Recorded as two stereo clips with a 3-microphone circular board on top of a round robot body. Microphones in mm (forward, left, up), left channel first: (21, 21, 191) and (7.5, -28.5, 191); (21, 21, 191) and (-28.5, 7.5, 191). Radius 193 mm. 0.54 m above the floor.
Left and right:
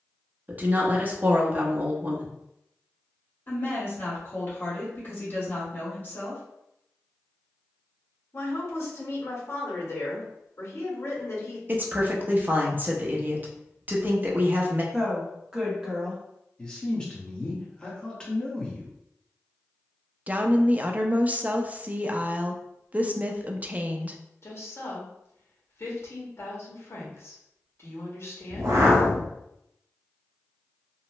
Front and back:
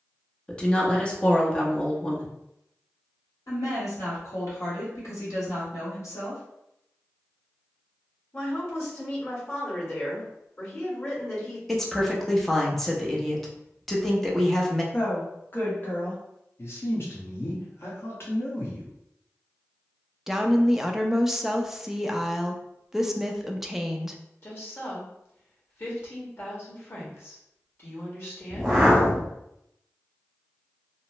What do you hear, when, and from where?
0.5 s a woman speaking: 50° right, 1.0 m
3.5 s a woman speaking: 25° left, 2.0 m
8.3 s a woman speaking: 45° left, 1.8 m
11.7 s a woman speaking: 65° right, 0.9 m
14.9 s a woman speaking: 30° right, 1.4 m
16.6 s a man speaking: 5° left, 1.3 m
20.3 s a woman speaking: 85° right, 0.6 m
24.4 s a woman speaking: 50° left, 1.6 m
28.5 s a whoosh: 80° right, 1.2 m